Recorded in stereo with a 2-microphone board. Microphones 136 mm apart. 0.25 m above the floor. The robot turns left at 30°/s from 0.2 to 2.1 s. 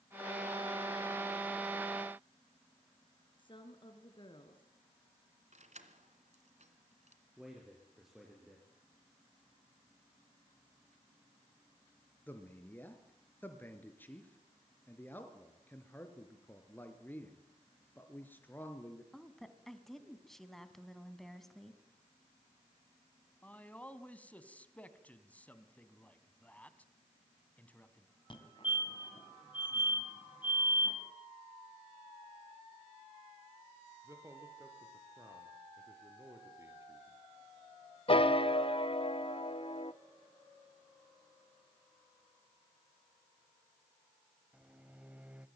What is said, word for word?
Some of the girls. Wait a bit, persuaded Dick. The maniac, the bandit chief, and the outlaw can hardly be called light reading, but we strongly... Oh, but I didn't, she laughed a little embarrassedly. I always suspected something like that, interrupted. Zephyr looked up with a frown and was annoyed at the intrusion.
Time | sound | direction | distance
3.4 | a woman speaking | 40° left (ahead or behind) | 3 m
5.5 | keys jangling | 65° right (ahead or behind) | 2.5 m
7.4 | a man speaking | 5° right (ahead or behind) | 4.5 m
12.3 | a man speaking | 15° left (ahead or behind) | 3.5 m
19.1 | a woman speaking | 5° left (ahead or behind) | 2.5 m
23.4 | a man speaking | 10° left (ahead or behind) | 2 m
28.3 | a fire alarm | 40° left (ahead or behind) | 3.5 m
34.0 | a man speaking | 20° right (ahead or behind) | 4.5 m
38.1 | a piano | 45° left (ahead or behind) | 0.8 m
44.5 | a microwave | 10° right (ahead or behind) | 1.0 m